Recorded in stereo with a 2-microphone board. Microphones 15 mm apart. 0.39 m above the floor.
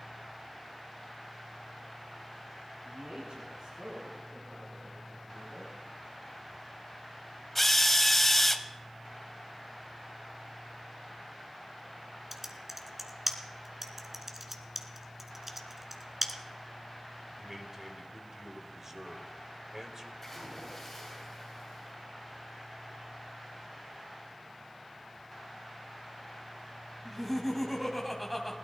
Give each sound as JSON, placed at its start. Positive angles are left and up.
{"t": 2.8, "sound": "a man speaking", "side_deg": -70, "distance_m": 4.0}
{"t": 7.5, "sound": "a drill", "side_deg": 20, "distance_m": 0.7}
{"t": 12.3, "sound": "typing on a keyboard", "side_deg": -10, "distance_m": 1.1}
{"t": 17.4, "sound": "a man speaking", "side_deg": -30, "distance_m": 1.4}
{"t": 20.2, "sound": "a splash", "side_deg": 20, "distance_m": 6.0}
{"t": 27.1, "sound": "laughter", "side_deg": 10, "distance_m": 2.0}